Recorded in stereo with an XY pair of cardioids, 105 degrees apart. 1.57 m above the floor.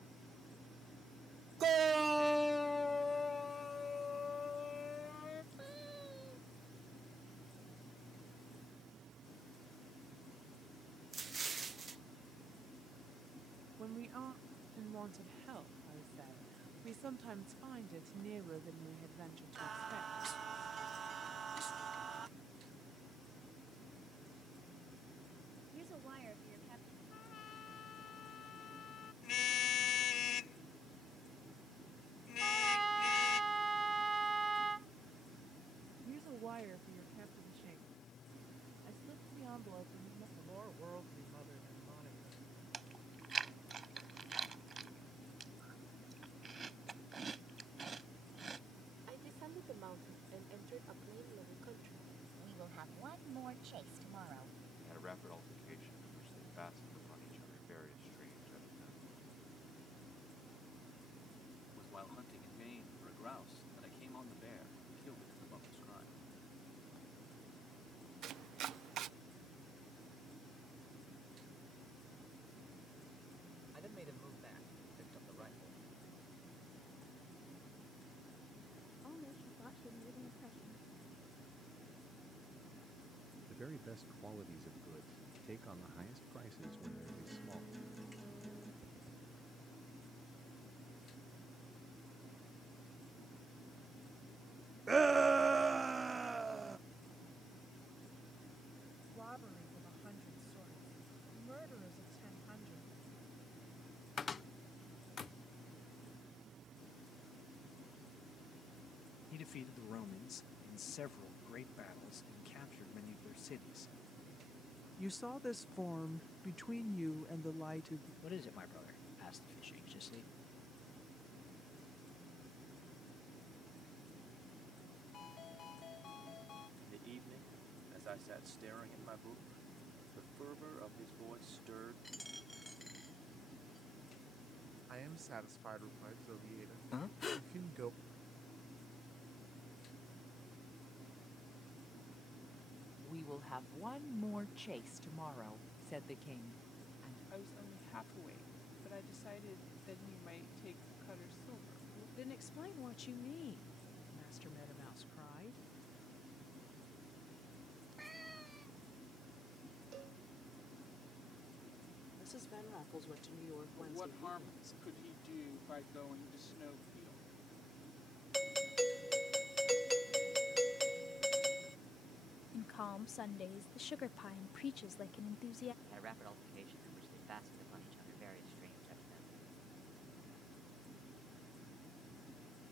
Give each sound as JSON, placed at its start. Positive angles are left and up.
{"t": 1.6, "sound": "a shout", "azimuth_deg": -60}
{"t": 5.5, "sound": "a cat meowing", "azimuth_deg": -15}
{"t": 11.1, "sound": "an explosion", "azimuth_deg": -35}
{"t": 13.8, "sound": "a woman speaking", "azimuth_deg": -50}
{"t": 19.6, "sound": "singing", "azimuth_deg": -45}
{"t": 25.7, "sound": "a woman speaking", "azimuth_deg": -45}
{"t": 27.1, "sound": "a trumpet", "azimuth_deg": 60}
{"t": 29.2, "sound": "a car horn", "azimuth_deg": 70}
{"t": 32.4, "sound": "a trumpet", "azimuth_deg": -20}
{"t": 36.0, "sound": "a woman speaking", "azimuth_deg": -55}
{"t": 40.4, "sound": "a man speaking", "azimuth_deg": -35}
{"t": 42.7, "sound": "chewing", "azimuth_deg": -35}
{"t": 49.1, "sound": "a woman speaking", "azimuth_deg": -70}
{"t": 52.4, "sound": "a woman speaking", "azimuth_deg": -65}
{"t": 54.8, "sound": "a man speaking", "azimuth_deg": 30}
{"t": 61.8, "sound": "a man speaking", "azimuth_deg": 35}
{"t": 68.2, "sound": "chopping", "azimuth_deg": -65}
{"t": 73.7, "sound": "a man speaking", "azimuth_deg": -10}
{"t": 79.0, "sound": "a woman speaking", "azimuth_deg": 20}
{"t": 83.5, "sound": "a man speaking", "azimuth_deg": -20}
{"t": 86.6, "sound": "a guitar", "azimuth_deg": -10}
{"t": 88.8, "sound": "running footsteps", "azimuth_deg": -30}
{"t": 94.9, "sound": "a shout", "azimuth_deg": -30}
{"t": 99.1, "sound": "a woman speaking", "azimuth_deg": -10}
{"t": 104.2, "sound": "a cupboard door", "azimuth_deg": 40}
{"t": 109.3, "sound": "a man speaking", "azimuth_deg": 65}
{"t": 115.0, "sound": "a woman speaking", "azimuth_deg": 10}
{"t": 118.2, "sound": "a man speaking", "azimuth_deg": 50}
{"t": 125.1, "sound": "a ringtone", "azimuth_deg": 60}
{"t": 126.8, "sound": "a man speaking", "azimuth_deg": -55}
{"t": 132.0, "sound": "a dropped coin", "azimuth_deg": 0}
{"t": 134.9, "sound": "a man speaking", "azimuth_deg": -45}
{"t": 136.9, "sound": "breathing", "azimuth_deg": 40}
{"t": 143.0, "sound": "a woman speaking", "azimuth_deg": 10}
{"t": 147.3, "sound": "a woman speaking", "azimuth_deg": 40}
{"t": 152.2, "sound": "a woman speaking", "azimuth_deg": 55}
{"t": 157.7, "sound": "a cat meowing", "azimuth_deg": -10}
{"t": 159.9, "sound": "a cowbell", "azimuth_deg": -65}
{"t": 162.2, "sound": "a woman speaking", "azimuth_deg": 35}
{"t": 163.8, "sound": "a woman speaking", "azimuth_deg": 45}
{"t": 168.3, "sound": "a doorbell", "azimuth_deg": 5}
{"t": 172.5, "sound": "a woman speaking", "azimuth_deg": 50}
{"t": 175.8, "sound": "a man speaking", "azimuth_deg": -45}